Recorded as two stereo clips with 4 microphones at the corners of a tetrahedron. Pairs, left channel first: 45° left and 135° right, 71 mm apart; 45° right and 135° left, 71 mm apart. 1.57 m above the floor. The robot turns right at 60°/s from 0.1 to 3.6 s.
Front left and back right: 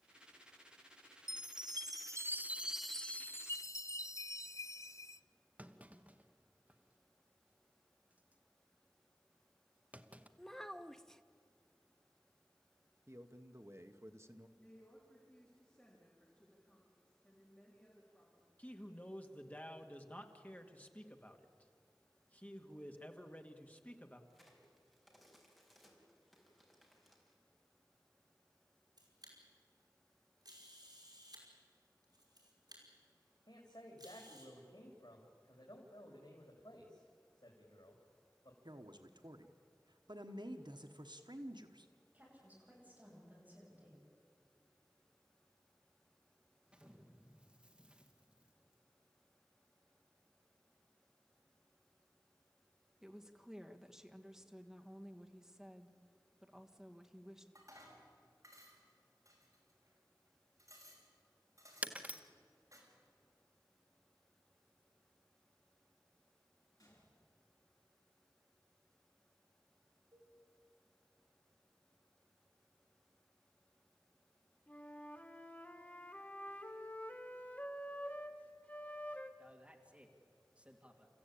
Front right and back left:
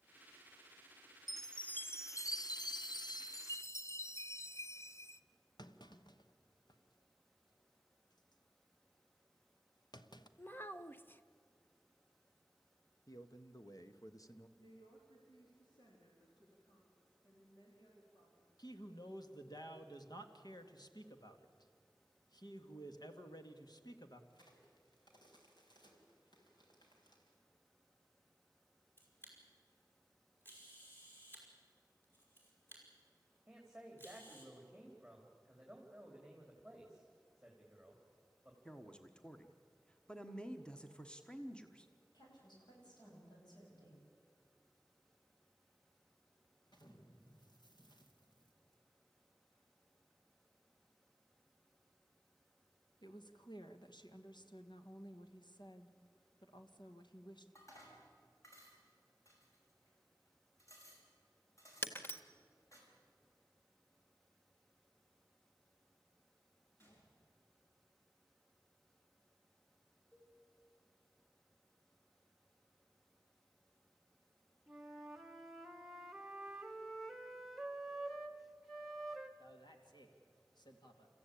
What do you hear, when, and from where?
1.3 s a chime: 140° right, 0.6 m; by 5.2 s straight ahead, 0.6 m
5.6 s a clunk: 65° right, 1.0 m
10.4 s a child speaking: 30° right, 0.7 m
13.1 s a man speaking: 85° right, 1.3 m
14.6 s a woman speaking: 30° right, 4 m
18.6 s a man speaking: 25° right, 1.9 m
24.3 s a crack: 40° right, 4.5 m
29.0 s a camera shutter: 110° right, 5.5 m
33.5 s a man speaking: 45° left, 3.5 m
38.6 s a man speaking: 125° right, 1.2 m
42.1 s a woman speaking: 65° right, 9.5 m
46.7 s an explosion: 60° right, 2.5 m
53.0 s a woman speaking: 50° right, 1.8 m
57.5 s dishes clattering: 90° right, 5.5 m
61.8 s breaking glass: 80° right, 1.5 m
66.8 s a gunshot: 10° left, 7.5 m
70.1 s a cowbell: 115° right, 9.5 m
74.7 s a flute: 50° left, 1.4 m
79.4 s a man speaking: 60° right, 2.5 m